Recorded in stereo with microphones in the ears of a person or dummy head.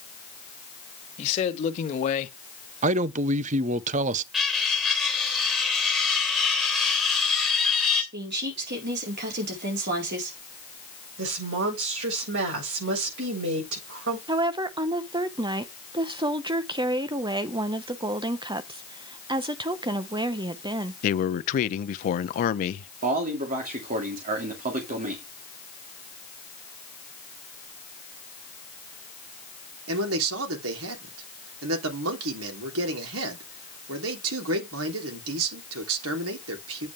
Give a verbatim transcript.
He said, looking away, "I don't believe he will tell us." Being sheep's kidneys and cut into thin slices. This monstrous mass must be made to crumble. However, on the third night, the soldier carried away one of the golden cups as a token of where he had been. They were retreating before an army. All LibriVox recordings are in the public domain. And when they saw that they hadn't, and that the monkey men were getting ahead, were they too great-minded and decent to exterminate their puke?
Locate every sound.
1.2 s a man speaking: 35° left (ahead or behind), 2 m; by 2.4 s 45° left (ahead or behind), 1.1 m
2.8 s a man speaking: 45° right (ahead or behind), 0.7 m
4.3 s cutlery clinking: centre (ahead or behind), 3 m
8.1 s a woman speaking: 55° right (ahead or behind), 4 m
11.2 s a woman speaking: 65° right (ahead or behind), 8 m
14.3 s a woman speaking: 25° right (ahead or behind), 0.8 m
21.0 s a man speaking: 45° left (ahead or behind), 0.8 m
23.0 s a man speaking: 40° right (ahead or behind), 2.5 m
29.9 s a man speaking: 85° right, 3 m